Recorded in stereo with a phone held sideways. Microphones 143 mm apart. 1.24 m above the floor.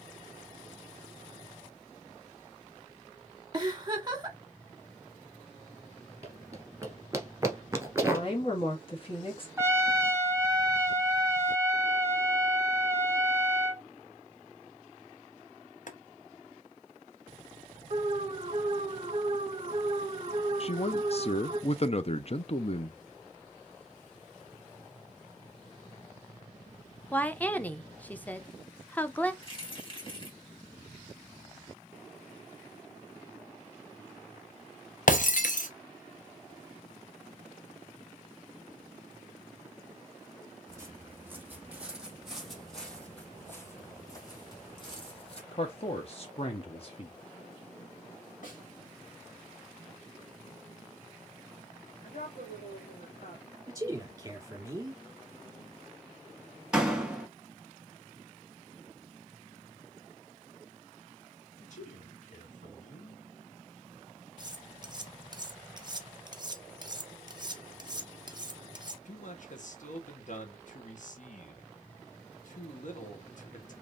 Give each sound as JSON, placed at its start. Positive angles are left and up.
{"t": 3.5, "sound": "a giggle", "side_deg": -30, "distance_m": 1.3}
{"t": 6.2, "sound": "running footsteps", "side_deg": -20, "distance_m": 1.3}
{"t": 8.0, "sound": "a woman speaking", "side_deg": 40, "distance_m": 1.8}
{"t": 9.6, "sound": "a trumpet", "side_deg": -20, "distance_m": 0.7}
{"t": 15.9, "sound": "boiling", "side_deg": 60, "distance_m": 0.7}
{"t": 17.9, "sound": "an alarm", "side_deg": -40, "distance_m": 0.9}
{"t": 20.6, "sound": "a man speaking", "side_deg": 45, "distance_m": 0.5}
{"t": 27.1, "sound": "a woman speaking", "side_deg": 10, "distance_m": 0.6}
{"t": 29.4, "sound": "keys jangling", "side_deg": 35, "distance_m": 1.5}
{"t": 35.1, "sound": "breaking glass", "side_deg": 65, "distance_m": 1.0}
{"t": 40.7, "sound": "footsteps", "side_deg": -20, "distance_m": 3.0}
{"t": 45.5, "sound": "a man speaking", "side_deg": 45, "distance_m": 0.7}
{"t": 48.4, "sound": "a snare drum", "side_deg": 65, "distance_m": 1.8}
{"t": 52.0, "sound": "a woman speaking", "side_deg": 65, "distance_m": 2.0}
{"t": 53.7, "sound": "a man speaking", "side_deg": -25, "distance_m": 2.5}
{"t": 56.7, "sound": "a door slam", "side_deg": -5, "distance_m": 1.4}
{"t": 61.6, "sound": "a man speaking", "side_deg": 60, "distance_m": 1.9}
{"t": 64.4, "sound": "cutlery clinking", "side_deg": -30, "distance_m": 0.7}
{"t": 69.0, "sound": "a man speaking", "side_deg": 60, "distance_m": 1.3}